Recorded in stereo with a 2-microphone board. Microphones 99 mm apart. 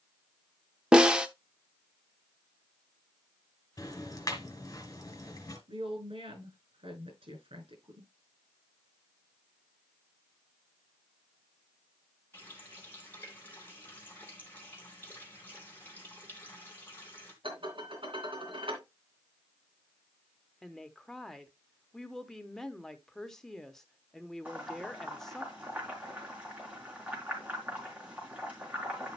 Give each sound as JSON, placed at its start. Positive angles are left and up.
{"t": 0.9, "sound": "a snare drum", "side_deg": -10, "distance_m": 0.8}
{"t": 3.8, "sound": "ticking", "side_deg": 35, "distance_m": 3.0}
{"t": 5.7, "sound": "a woman speaking", "side_deg": -75, "distance_m": 6.5}
{"t": 12.3, "sound": "a running tap", "side_deg": 20, "distance_m": 3.0}
{"t": 17.4, "sound": "dishes clattering", "side_deg": -65, "distance_m": 3.0}
{"t": 20.6, "sound": "a woman speaking", "side_deg": 5, "distance_m": 1.1}
{"t": 24.4, "sound": "boiling", "side_deg": -15, "distance_m": 4.5}